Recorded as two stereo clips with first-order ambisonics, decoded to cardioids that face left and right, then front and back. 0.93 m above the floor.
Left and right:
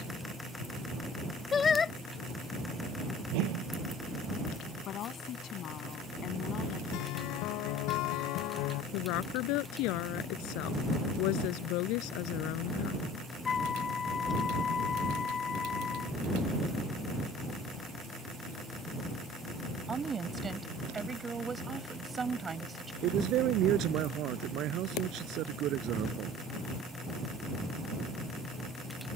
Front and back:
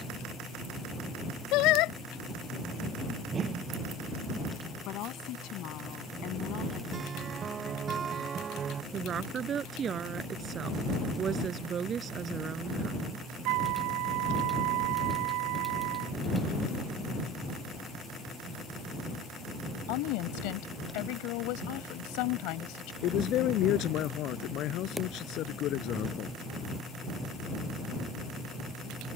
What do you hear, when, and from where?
1.5 s singing: 20° left
3.3 s a whoosh: 110° right
4.8 s a woman speaking: 40° left
6.9 s a guitar: 115° left
8.9 s a woman speaking: 115° left
13.4 s a flute: 160° left
19.9 s a woman speaking: 15° right
23.0 s a man speaking: 45° right